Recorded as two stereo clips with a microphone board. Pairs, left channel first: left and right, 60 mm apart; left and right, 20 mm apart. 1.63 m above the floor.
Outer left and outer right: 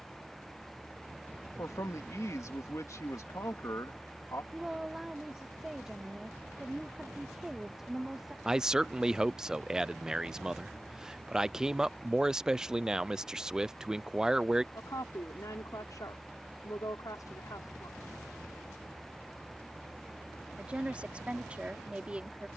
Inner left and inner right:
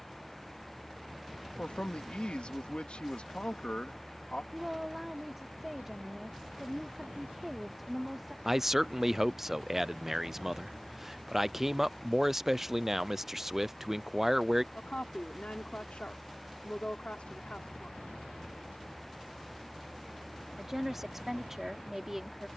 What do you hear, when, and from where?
1.6 s a man speaking: 60° left (ahead or behind)
4.5 s a woman speaking: 10° right (ahead or behind)
8.4 s a man speaking: 10° right (ahead or behind)
14.7 s a woman speaking: 85° left
20.6 s a woman speaking: 20° right (ahead or behind)